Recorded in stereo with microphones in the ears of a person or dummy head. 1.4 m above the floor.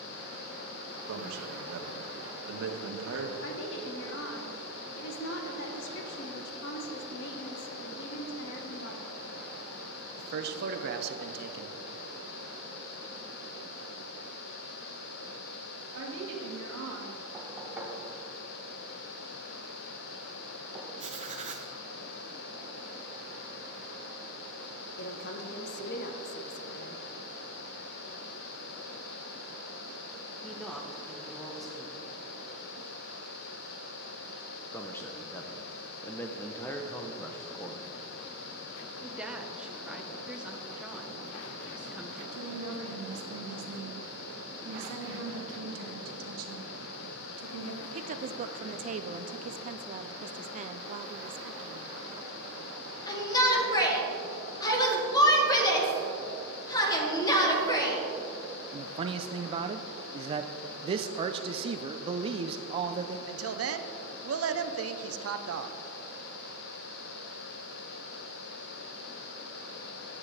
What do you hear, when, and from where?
1.1 s a man speaking: 75° right (ahead or behind), 1.5 m
3.4 s a woman speaking: 65° left (ahead or behind), 1.3 m
10.2 s a man speaking: 55° right (ahead or behind), 0.9 m
15.9 s a woman speaking: 80° right, 1.9 m
17.3 s knocking: 5° right (ahead or behind), 2.5 m
21.0 s writing: 40° right (ahead or behind), 0.9 m
25.0 s a woman speaking: 60° left (ahead or behind), 1.0 m
30.4 s a woman speaking: centre (ahead or behind), 1.2 m
34.7 s a man speaking: 15° left (ahead or behind), 0.7 m
39.0 s a woman speaking: 5° right (ahead or behind), 1.0 m
42.3 s a woman speaking: 80° right, 1.5 m
47.8 s a woman speaking: 40° right (ahead or behind), 0.5 m
53.1 s a shout: 20° left (ahead or behind), 1.9 m
58.7 s a man speaking: 30° right (ahead or behind), 0.5 m
63.3 s a woman speaking: 70° right (ahead or behind), 0.8 m